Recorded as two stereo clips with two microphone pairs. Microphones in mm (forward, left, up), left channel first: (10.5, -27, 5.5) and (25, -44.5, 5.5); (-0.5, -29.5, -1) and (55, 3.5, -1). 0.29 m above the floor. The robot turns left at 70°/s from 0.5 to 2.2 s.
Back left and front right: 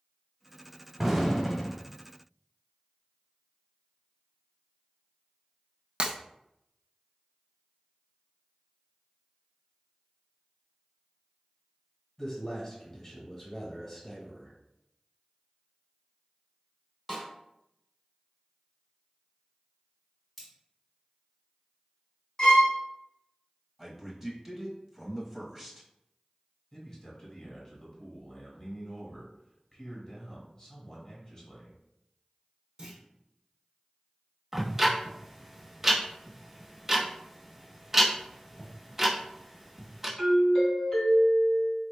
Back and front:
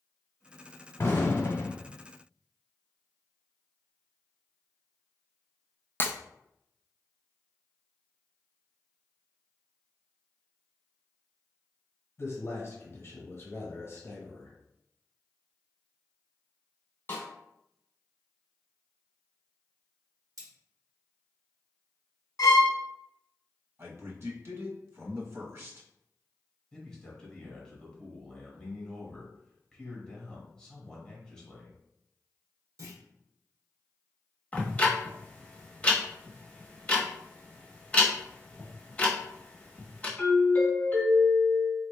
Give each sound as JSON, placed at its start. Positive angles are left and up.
{"t": 1.0, "sound": "an explosion", "azimuth_deg": -115, "distance_m": 0.9}
{"t": 6.0, "sound": "breaking glass", "azimuth_deg": -90, "distance_m": 0.5}
{"t": 12.2, "sound": "a man speaking", "azimuth_deg": -155, "distance_m": 1.5}
{"t": 17.1, "sound": "a snare drum", "azimuth_deg": -130, "distance_m": 1.5}
{"t": 20.4, "sound": "cutlery clinking", "azimuth_deg": 40, "distance_m": 1.5}
{"t": 22.4, "sound": "a violin", "azimuth_deg": -165, "distance_m": 0.9}
{"t": 23.8, "sound": "a man speaking", "azimuth_deg": 20, "distance_m": 1.2}
{"t": 26.7, "sound": "a man speaking", "azimuth_deg": 150, "distance_m": 1.3}
{"t": 32.8, "sound": "a clunk", "azimuth_deg": 5, "distance_m": 1.2}
{"t": 34.5, "sound": "ticking", "azimuth_deg": -95, "distance_m": 1.0}
{"t": 40.2, "sound": "a doorbell", "azimuth_deg": -160, "distance_m": 1.8}